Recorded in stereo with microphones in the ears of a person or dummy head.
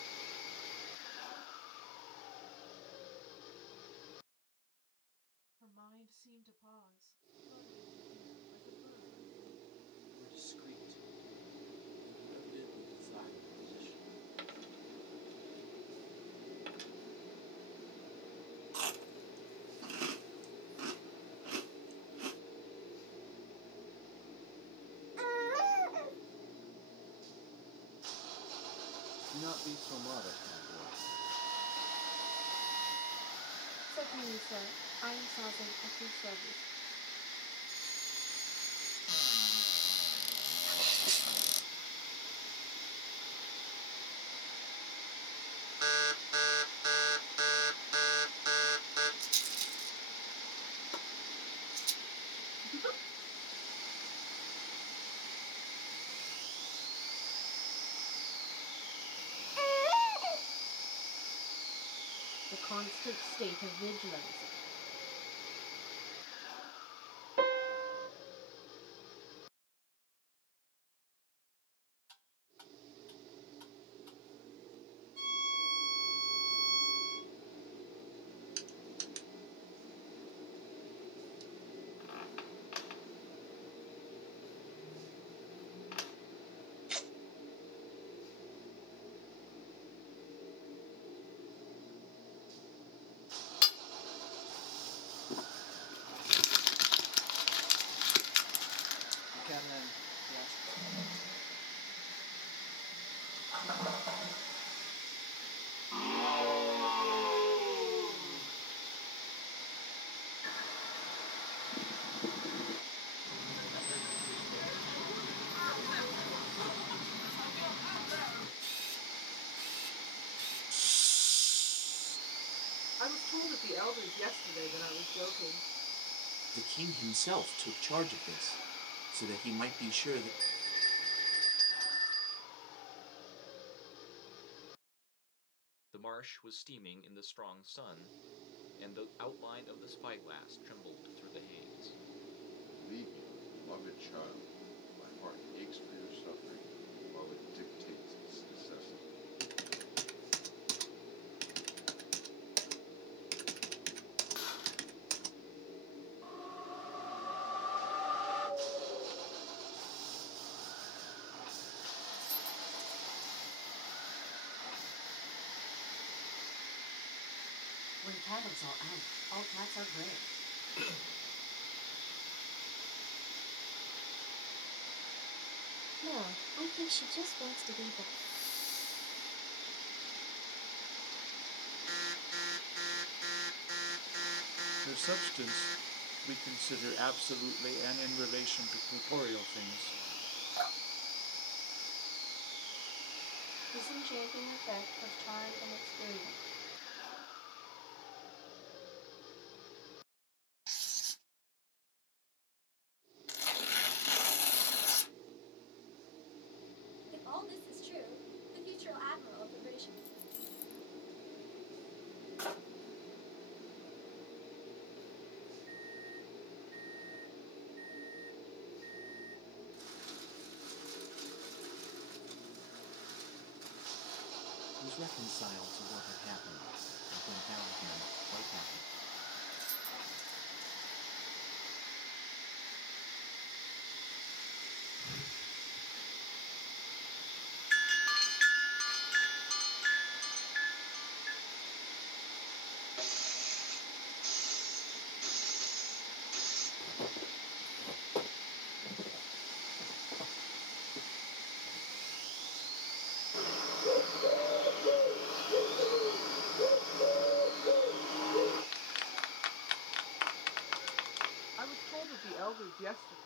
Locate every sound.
5.6 s a woman speaking: 50° right (ahead or behind), 3 m
10.1 s a man speaking: 45° right (ahead or behind), 2.5 m
14.4 s a dropped coin: 50° right (ahead or behind), 0.9 m
18.7 s chewing: 85° right, 1.0 m
25.2 s a baby crying: 60° right (ahead or behind), 1.1 m
29.3 s a man speaking: 35° right (ahead or behind), 0.5 m
31.0 s a violin: 40° right (ahead or behind), 0.7 m
33.9 s a woman speaking: centre (ahead or behind), 2.5 m
37.7 s a bell: 25° left (ahead or behind), 1.6 m
39.1 s a cupboard door: 25° left (ahead or behind), 0.7 m
40.6 s a sneeze: 55° right (ahead or behind), 1.0 m
45.8 s an alarm: 25° right (ahead or behind), 1.2 m
49.2 s a rattle: 50° right (ahead or behind), 1.3 m
50.9 s chopping: 55° left (ahead or behind), 1.3 m
52.6 s a giggle: 65° right (ahead or behind), 1.7 m
59.6 s a baby crying: 5° left (ahead or behind), 0.7 m
62.5 s a woman speaking: 10° left (ahead or behind), 1.6 m
67.4 s a piano: 50° right (ahead or behind), 0.7 m
72.1 s cutlery clinking: 10° right (ahead or behind), 2.5 m
75.2 s a violin: 50° right (ahead or behind), 3 m
78.6 s crushing: 55° right (ahead or behind), 1.7 m
82.0 s a squeak: 50° left (ahead or behind), 1.4 m
86.9 s tearing paper: 5° right (ahead or behind), 0.6 m
93.6 s hammering: 75° left (ahead or behind), 0.5 m
95.3 s crumpling: 60° left (ahead or behind), 0.6 m
99.3 s a man speaking: 45° right (ahead or behind), 0.6 m
100.7 s a toilet flushing: 15° right (ahead or behind), 0.5 m
105.9 s a scream: 5° left (ahead or behind), 1.1 m
110.4 s a bird: 35° left (ahead or behind), 1.5 m
113.2 s laughter: 60° left (ahead or behind), 1.2 m
118.6 s a camera shutter: 50° right (ahead or behind), 3 m
120.7 s a hiss: 45° right (ahead or behind), 0.7 m
123.0 s a woman speaking: 50° right (ahead or behind), 3 m
126.5 s a man speaking: 45° right (ahead or behind), 0.9 m
130.4 s a bell: 25° left (ahead or behind), 2.5 m
135.9 s a man speaking: 50° left (ahead or behind), 0.8 m
142.7 s a man speaking: 30° left (ahead or behind), 1.7 m
149.4 s typing on a keyboard: 50° right (ahead or behind), 0.5 m
154.3 s a gunshot: 85° left, 0.7 m
156.2 s a whoosh: 5° left (ahead or behind), 1.8 m
162.1 s keys jangling: 50° right (ahead or behind), 2.0 m
168.0 s a woman speaking: 20° left (ahead or behind), 2.5 m
170.8 s throat clearing: 45° left (ahead or behind), 0.9 m
176.0 s a woman speaking: 30° right (ahead or behind), 0.7 m
178.2 s a hiss: 55° left (ahead or behind), 1.7 m
181.9 s an alarm: 50° right (ahead or behind), 3 m
184.8 s a man speaking: 70° right (ahead or behind), 0.6 m
190.6 s dripping: 55° right (ahead or behind), 2 m
193.7 s a woman speaking: 20° left (ahead or behind), 2.5 m
200.7 s writing: 35° right (ahead or behind), 0.9 m
203.3 s tearing paper: 15° left (ahead or behind), 0.7 m
207.1 s a woman speaking: 45° right (ahead or behind), 3 m
210.0 s keys jangling: 75° left (ahead or behind), 0.9 m
212.4 s a door slam: 5° right (ahead or behind), 2.0 m
215.7 s a microwave: 50° right (ahead or behind), 2.5 m
219.7 s crumpling: 50° right (ahead or behind), 2.5 m
224.8 s a man speaking: 30° right (ahead or behind), 0.7 m
229.5 s keys jangling: 55° right (ahead or behind), 1.0 m
235.0 s a thud: 55° left (ahead or behind), 1.8 m
237.7 s a doorbell: centre (ahead or behind), 0.6 m
243.0 s breaking glass: 35° right (ahead or behind), 2.5 m
246.8 s footsteps: 40° left (ahead or behind), 1.8 m; by 251.8 s 25° right (ahead or behind), 2.5 m
253.3 s a bird: 35° left (ahead or behind), 2 m
258.7 s a clap: 55° left (ahead or behind), 0.6 m
261.6 s a woman speaking: 10° left (ahead or behind), 1.0 m